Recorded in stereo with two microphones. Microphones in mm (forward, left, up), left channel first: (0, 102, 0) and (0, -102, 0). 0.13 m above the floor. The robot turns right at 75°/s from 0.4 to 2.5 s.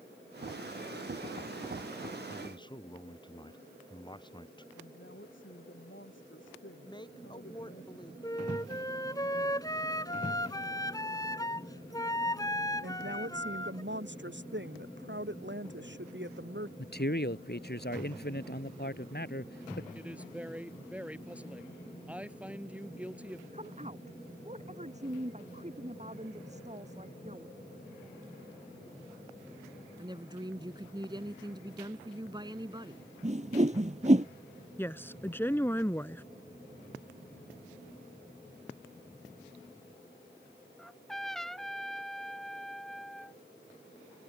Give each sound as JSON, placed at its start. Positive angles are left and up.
{"t": 2.3, "sound": "a man speaking", "side_deg": 40}
{"t": 4.8, "sound": "a woman speaking", "side_deg": 70}
{"t": 6.8, "sound": "a woman speaking", "side_deg": 20}
{"t": 8.2, "sound": "a flute", "side_deg": 20}
{"t": 12.8, "sound": "a woman speaking", "side_deg": -65}
{"t": 16.8, "sound": "a man speaking", "side_deg": 55}
{"t": 19.9, "sound": "a woman speaking", "side_deg": -5}
{"t": 23.5, "sound": "a woman speaking", "side_deg": -35}
{"t": 30.0, "sound": "a woman speaking", "side_deg": -20}
{"t": 33.2, "sound": "a whoosh", "side_deg": -35}
{"t": 34.8, "sound": "a woman speaking", "side_deg": 10}
{"t": 40.8, "sound": "a trumpet", "side_deg": 0}